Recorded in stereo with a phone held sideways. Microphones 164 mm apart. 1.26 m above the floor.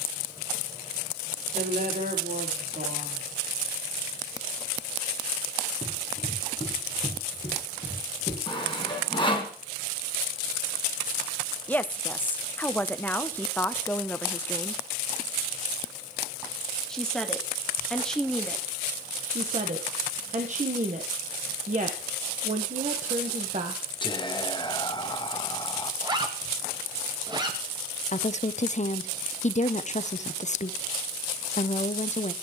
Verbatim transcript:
The leather was gone. Yes, yes. How was it now? He thought, going over his dream. She said it, and she mean it. She said it, and she mean it. Yet, when he had turned his back... Athos waved his hand. He dared not trust himself to speak. And Raoul went away.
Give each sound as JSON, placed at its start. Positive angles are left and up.
{"t": 1.5, "sound": "a woman speaking", "side_deg": -60, "distance_m": 3.5}
{"t": 5.8, "sound": "running footsteps", "side_deg": 45, "distance_m": 3.0}
{"t": 8.5, "sound": "sawing", "side_deg": 30, "distance_m": 2.0}
{"t": 11.7, "sound": "a woman speaking", "side_deg": 10, "distance_m": 0.7}
{"t": 16.9, "sound": "a woman speaking", "side_deg": 5, "distance_m": 1.6}
{"t": 19.3, "sound": "a woman speaking", "side_deg": -50, "distance_m": 1.2}
{"t": 24.0, "sound": "whispering", "side_deg": 30, "distance_m": 1.1}
{"t": 26.0, "sound": "a zipper", "side_deg": -25, "distance_m": 1.8}
{"t": 28.1, "sound": "a woman speaking", "side_deg": 45, "distance_m": 0.6}